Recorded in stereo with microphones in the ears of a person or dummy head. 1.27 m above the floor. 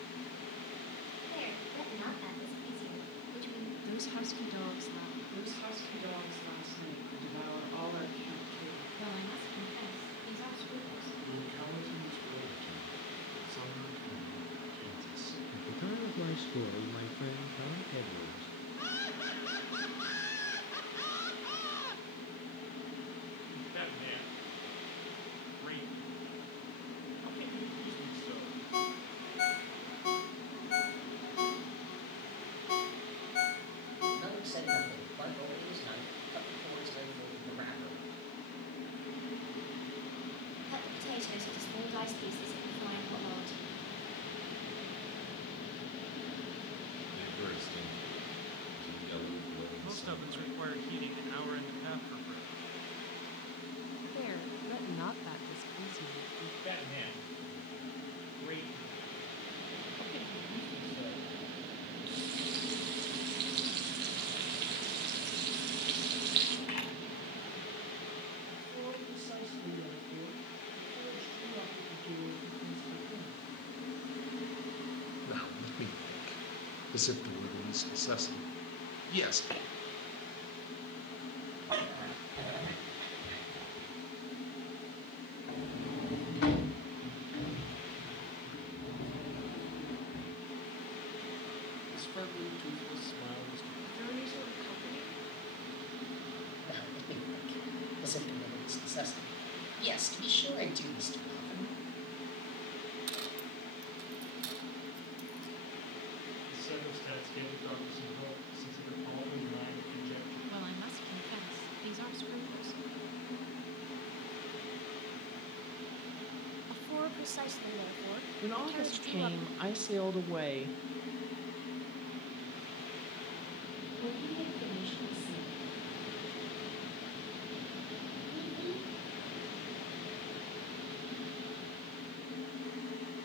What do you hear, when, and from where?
1.3 s a woman speaking: 75° left (ahead or behind), 9.5 m
3.7 s a woman speaking: 75° left (ahead or behind), 2.0 m
5.2 s a woman speaking: 50° right (ahead or behind), 5.5 m
9.0 s a woman speaking: 65° left (ahead or behind), 8.5 m
11.2 s a man speaking: 85° right, 4.5 m
15.5 s a man speaking: 65° left (ahead or behind), 0.8 m
18.8 s laughter: 15° left (ahead or behind), 1.6 m
23.5 s a man speaking: 70° left (ahead or behind), 3 m
28.7 s a ringtone: 55° left (ahead or behind), 0.5 m
34.2 s a man speaking: 30° right (ahead or behind), 8.5 m
40.7 s a woman speaking: 85° left, 4.5 m
47.1 s a man speaking: 80° left, 5 m
49.8 s a man speaking: 80° right, 1.3 m
54.1 s a woman speaking: 80° left, 0.6 m
56.4 s a man speaking: 45° left (ahead or behind), 2 m
62.1 s frying: 55° right (ahead or behind), 1.8 m
66.7 s a camera shutter: 50° left (ahead or behind), 3 m
68.5 s a woman speaking: 40° right (ahead or behind), 5 m
75.2 s a man speaking: 70° left (ahead or behind), 1.5 m
79.5 s a clap: 15° left (ahead or behind), 3.5 m
81.7 s a dog barking: 20° right (ahead or behind), 3.5 m
85.5 s a sliding door: 55° left (ahead or behind), 2.5 m
91.9 s a man speaking: 30° left (ahead or behind), 2 m
93.8 s a woman speaking: centre (ahead or behind), 3 m
96.7 s a man speaking: 30° left (ahead or behind), 5 m
103.1 s a dropped coin: 75° right (ahead or behind), 1.9 m
106.5 s a man speaking: 75° left (ahead or behind), 4.5 m
110.5 s a woman speaking: 75° right (ahead or behind), 1.4 m
116.7 s a woman speaking: 85° right, 0.7 m
118.4 s a woman speaking: 5° right (ahead or behind), 1.2 m
124.0 s a woman speaking: 35° left (ahead or behind), 3.5 m
128.3 s a child speaking: 30° right (ahead or behind), 5 m